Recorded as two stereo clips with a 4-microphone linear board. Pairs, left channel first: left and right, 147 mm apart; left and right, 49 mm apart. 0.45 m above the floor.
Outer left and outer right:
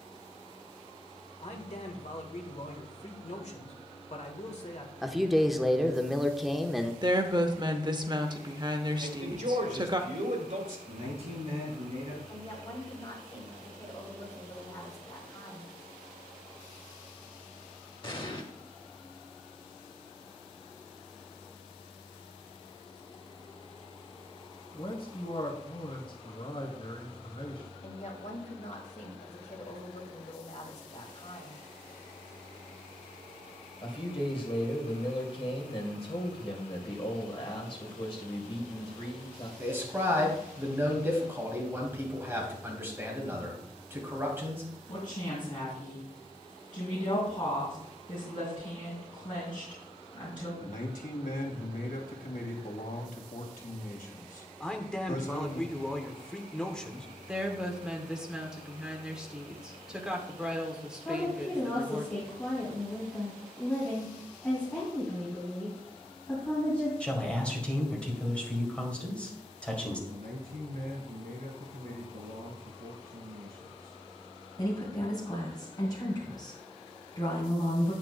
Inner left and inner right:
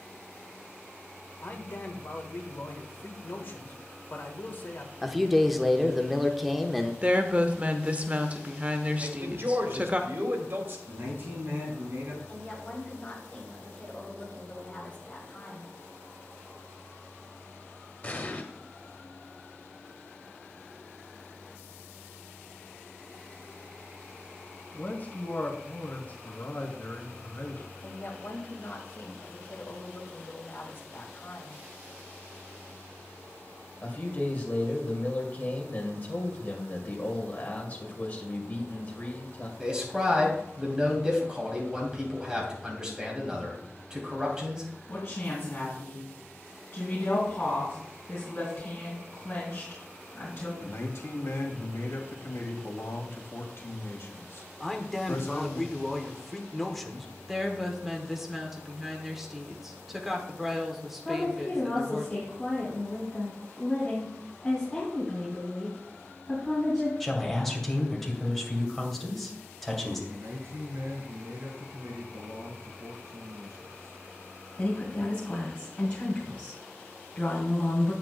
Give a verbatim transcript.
I'm damned if I'll agree to all your freak notions, but I will say I... A few days later, the miller came and... There both men dismounted behind their steeds, George, took off... You adults, nineteen men who made up... And yet one could not think like a kid overlooking little habits at that time. Whence do our opponents derive their information? And yet one could not think like a kid overlooking little habits at that time. A few days later, the miller came and told him that the old ass, which was to be beaten three times... They ascribe the known difficulty one people have to understand another to corruptions. What chance have ye? Jimmy Dell paused, his left hand clenched, and took... Nineteen men who made up the committee belonged to fourteen nations. I'm damned if I'll agree to all your freak notions. There both men dismounted behind their steeds, took off the bridles with spade bits that also were... stayed quietly with them, living, as equably believed, upon the... Shall I ascertain particulars for you, Constance, touching... Nineteen men who made up the committee belonged to fourteen nations. Then he put down his glass and turned to us, drawing a long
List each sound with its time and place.
1.4 s a man speaking: 50° left (ahead or behind), 1.5 m
5.0 s a man speaking: centre (ahead or behind), 0.7 m
7.0 s a woman speaking: 30° right (ahead or behind), 0.9 m
9.0 s a man speaking: 60° right (ahead or behind), 2 m
10.9 s a man speaking: 45° right (ahead or behind), 4 m
12.3 s a woman speaking: 25° left (ahead or behind), 5 m
18.0 s an explosion: 35° left (ahead or behind), 1.3 m
24.7 s a man speaking: 40° left (ahead or behind), 2 m
27.8 s a woman speaking: 55° left (ahead or behind), 2.5 m
33.8 s a man speaking: 35° left (ahead or behind), 2.5 m
39.6 s a man speaking: 15° right (ahead or behind), 3 m
44.9 s a woman speaking: 35° left (ahead or behind), 3 m
50.6 s a man speaking: 65° left (ahead or behind), 2.0 m
54.6 s a man speaking: 5° left (ahead or behind), 1.0 m
57.3 s a woman speaking: 5° right (ahead or behind), 1.4 m
61.0 s a woman speaking: 10° left (ahead or behind), 3.5 m
67.0 s a woman speaking: 10° left (ahead or behind), 2 m
70.1 s a man speaking: 75° right (ahead or behind), 4 m
74.6 s a woman speaking: 30° left (ahead or behind), 2.5 m